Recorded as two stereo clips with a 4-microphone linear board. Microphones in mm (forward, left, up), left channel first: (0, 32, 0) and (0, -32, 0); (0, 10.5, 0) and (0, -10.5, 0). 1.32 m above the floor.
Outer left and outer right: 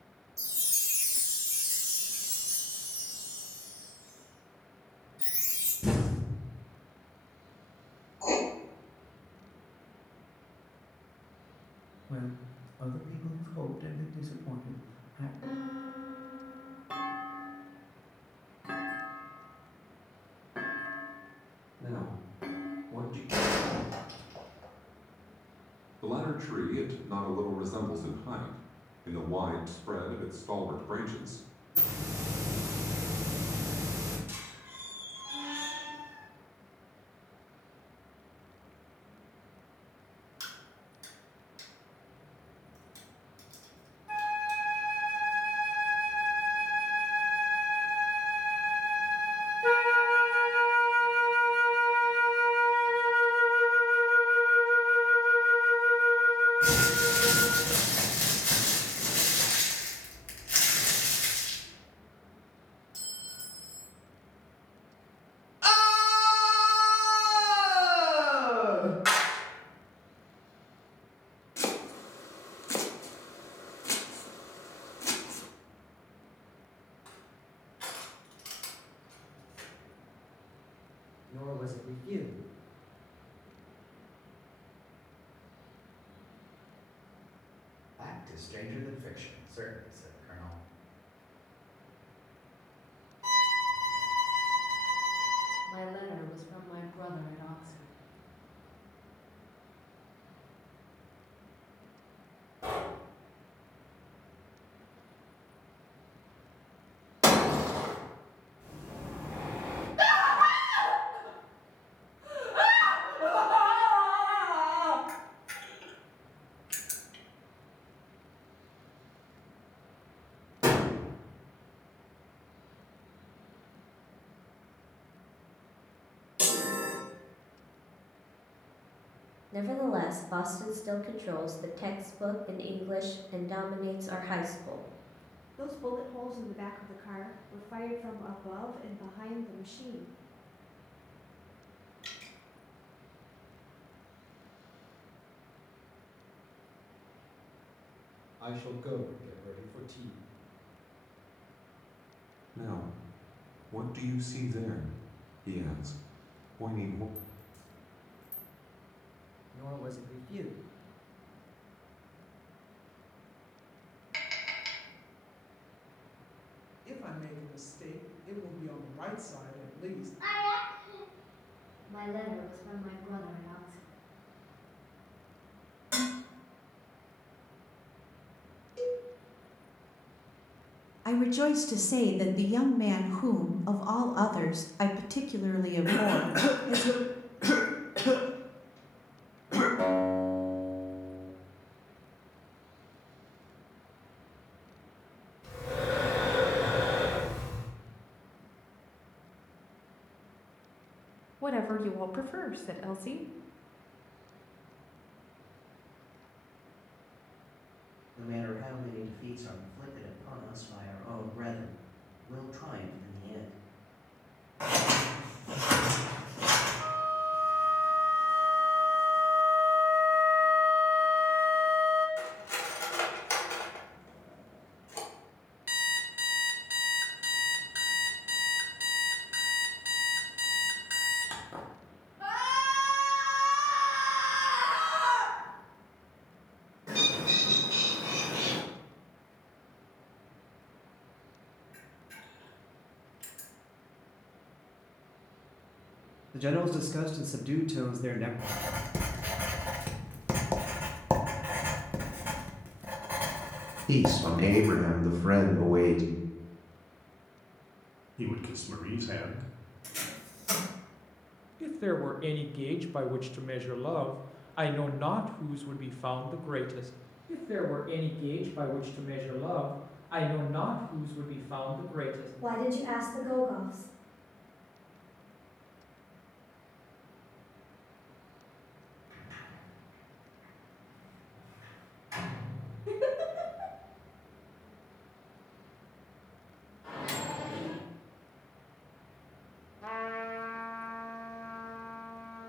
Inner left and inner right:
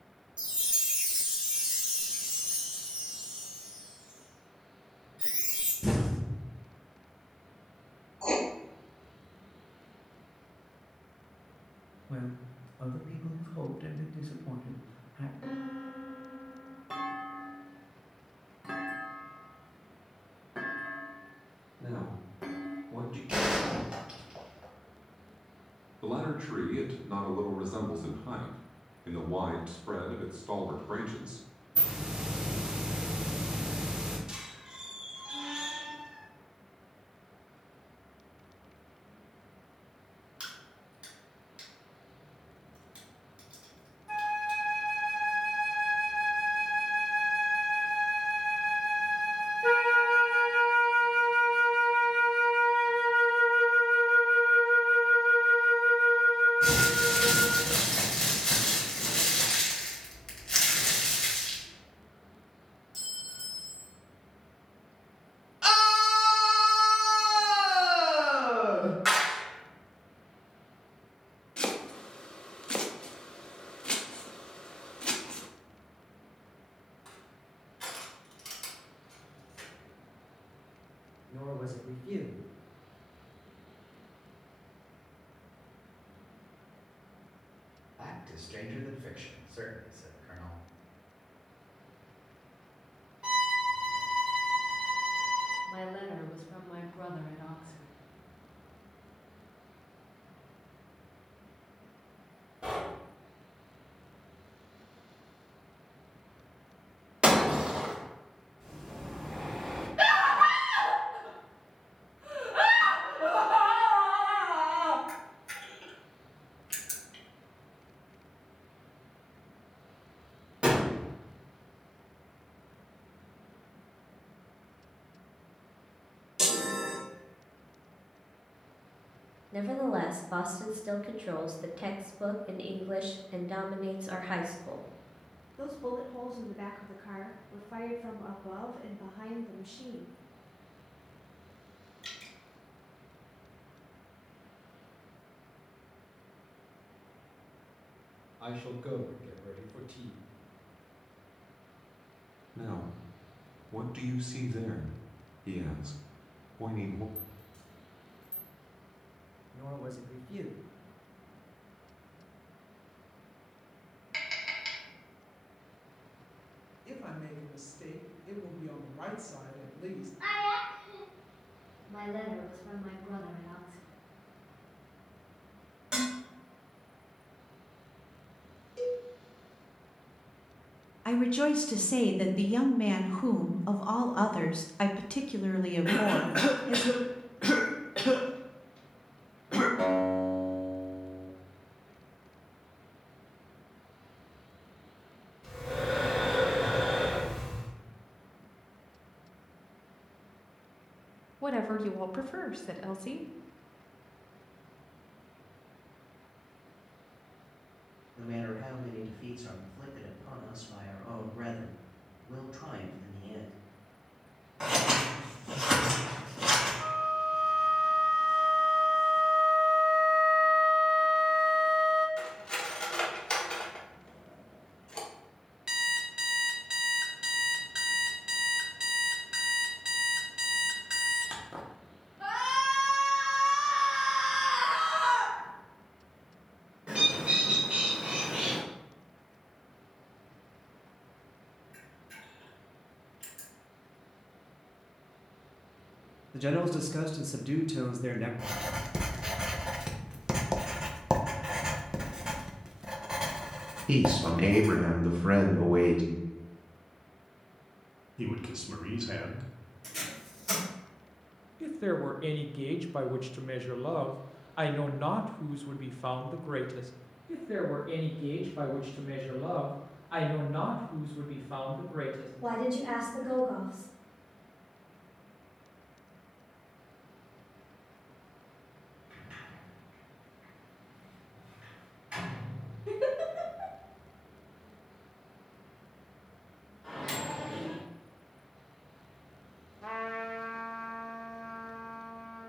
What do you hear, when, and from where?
0.4 s a chime: 70° right (ahead or behind), 2.0 m
5.8 s an explosion: 10° right (ahead or behind), 0.7 m
8.2 s writing: 50° left (ahead or behind), 0.6 m
12.1 s a man speaking: 85° left, 0.8 m
15.4 s a piano: 70° left (ahead or behind), 0.8 m
16.9 s a clunk: 15° right (ahead or behind), 0.8 m
21.8 s a man speaking: 80° right, 1.6 m
23.3 s a gunshot: 50° right (ahead or behind), 1.8 m
26.0 s a man speaking: 65° right (ahead or behind), 1.1 m
31.8 s a hiss: 60° right (ahead or behind), 1.0 m
34.3 s a squeak: 35° right (ahead or behind), 0.6 m
40.4 s a crack: 70° right (ahead or behind), 1.8 m
44.1 s a flute: 15° right (ahead or behind), 0.7 m
49.6 s a flute: 5° right (ahead or behind), 0.7 m
56.6 s crumpling: 25° left (ahead or behind), 1.4 m
62.9 s a clink: 10° right (ahead or behind), 1.8 m
65.6 s a scream: 40° right (ahead or behind), 1.7 m
69.0 s a clap: centre (ahead or behind), 0.8 m
71.6 s chopping: 50° left (ahead or behind), 0.5 m
77.0 s crushing: 15° left (ahead or behind), 1.7 m
81.3 s a man speaking: 5° right (ahead or behind), 1.9 m
88.0 s a man speaking: 70° right (ahead or behind), 2 m
93.2 s a violin: 70° right (ahead or behind), 2 m
95.7 s a woman speaking: 80° left, 0.9 m
102.6 s knocking: 60° right (ahead or behind), 2 m
107.2 s breaking glass: 70° right (ahead or behind), 1.6 m
108.6 s breathing: 25° right (ahead or behind), 2 m
110.0 s a scream: 85° right, 1.2 m
115.1 s a camera shutter: 5° left (ahead or behind), 1.1 m
120.6 s a gunshot: 80° right, 1.7 m
126.4 s a chime: 25° right (ahead or behind), 0.6 m
129.5 s a woman speaking: 70° right (ahead or behind), 0.7 m
135.6 s a woman speaking: 5° right (ahead or behind), 0.6 m
142.0 s dripping: 10° left (ahead or behind), 1.0 m
148.4 s a man speaking: 75° right (ahead or behind), 0.9 m
152.6 s a man speaking: 50° right (ahead or behind), 0.8 m
157.2 s a rattle: 45° left (ahead or behind), 0.8 m
159.5 s a man speaking: 5° right (ahead or behind), 0.7 m
164.1 s tapping: 5° right (ahead or behind), 1.0 m
166.8 s a woman speaking: centre (ahead or behind), 1.3 m
170.2 s a child speaking: 65° right (ahead or behind), 1.5 m
171.9 s a woman speaking: 60° right (ahead or behind), 1.1 m
175.9 s dishes clattering: 35° right (ahead or behind), 1.6 m
178.8 s a cowbell: 10° left (ahead or behind), 1.1 m
181.1 s a woman speaking: 65° left (ahead or behind), 0.6 m
185.8 s a cough: 50° left (ahead or behind), 0.6 m
189.8 s a guitar: 40° right (ahead or behind), 2.0 m
195.4 s breathing: centre (ahead or behind), 2 m
201.4 s a woman speaking: 30° left (ahead or behind), 0.5 m
208.2 s a man speaking: 45° right (ahead or behind), 2.5 m
214.6 s scissors: 35° right (ahead or behind), 2 m
216.8 s a flute: 40° right (ahead or behind), 0.7 m
222.2 s cutlery clinking: 40° left (ahead or behind), 0.8 m
225.7 s an alarm clock: 35° right (ahead or behind), 0.9 m
232.2 s a shout: 35° right (ahead or behind), 1.9 m
236.9 s a bird: 65° right (ahead or behind), 1.7 m
241.7 s a camera shutter: 10° right (ahead or behind), 2 m
246.3 s a man speaking: 20° right (ahead or behind), 0.5 m
248.4 s writing: 30° right (ahead or behind), 0.6 m
253.9 s a man speaking: 65° right (ahead or behind), 0.9 m
258.2 s a man speaking: 35° right (ahead or behind), 0.9 m
259.8 s tape being pulled: centre (ahead or behind), 2 m
261.6 s a woman speaking: centre (ahead or behind), 0.5 m
267.3 s a woman speaking: 40° right (ahead or behind), 2 m
272.4 s a woman speaking: 35° right (ahead or behind), 2.5 m
279.1 s a sliding door: 70° right (ahead or behind), 2.0 m
282.9 s a giggle: 45° right (ahead or behind), 1.4 m
286.8 s a microwave: 5° right (ahead or behind), 2 m
289.8 s a trumpet: 20° left (ahead or behind), 0.6 m